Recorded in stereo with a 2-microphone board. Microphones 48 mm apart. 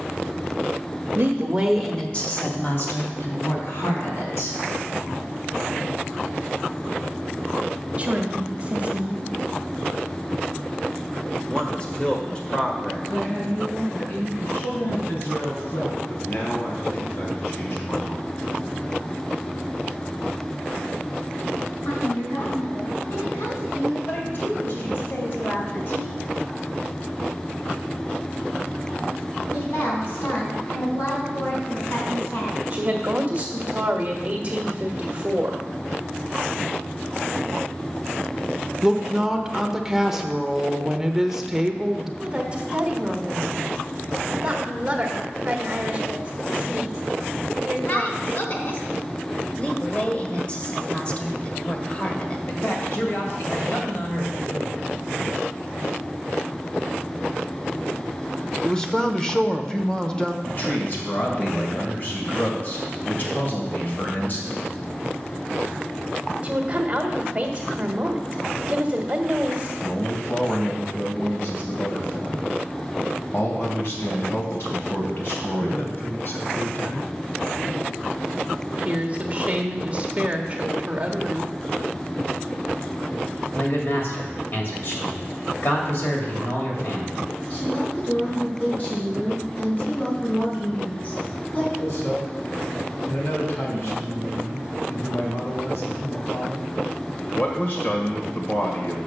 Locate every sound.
1.1 s a woman speaking: 45° right (ahead or behind), 1.3 m; by 4.6 s 70° left (ahead or behind), 4 m
8.0 s a woman speaking: 30° right (ahead or behind), 1.5 m
11.5 s a man speaking: 20° left (ahead or behind), 1.5 m
13.1 s a woman speaking: 50° left (ahead or behind), 4 m
14.4 s a woman speaking: 60° left (ahead or behind), 4.5 m
16.1 s a man speaking: 65° left (ahead or behind), 3.5 m
21.9 s a woman speaking: 60° left (ahead or behind), 4.5 m
24.1 s a woman speaking: 50° left (ahead or behind), 2.5 m
29.5 s a woman speaking: 55° left (ahead or behind), 3.5 m
32.7 s a woman speaking: 35° right (ahead or behind), 1.5 m
38.8 s a woman speaking: 5° right (ahead or behind), 0.8 m
42.2 s a woman speaking: 25° right (ahead or behind), 1.1 m
44.4 s a woman speaking: 20° right (ahead or behind), 1.2 m
47.9 s a woman speaking: 45° left (ahead or behind), 1.3 m
49.6 s a woman speaking: 30° left (ahead or behind), 1.7 m
52.5 s a man speaking: 55° left (ahead or behind), 2 m
58.6 s a man speaking: 20° left (ahead or behind), 0.8 m
60.4 s a man speaking: 45° left (ahead or behind), 2 m
66.4 s a woman speaking: 25° right (ahead or behind), 1.2 m
69.8 s a man speaking: 55° left (ahead or behind), 2.5 m
75.6 s a man speaking: 50° left (ahead or behind), 1.8 m
78.8 s a woman speaking: 30° right (ahead or behind), 1.1 m
83.5 s a man speaking: 55° left (ahead or behind), 2.5 m
87.5 s a woman speaking: 35° left (ahead or behind), 3 m
91.8 s a man speaking: 65° left (ahead or behind), 3 m
97.3 s a man speaking: 40° left (ahead or behind), 1.4 m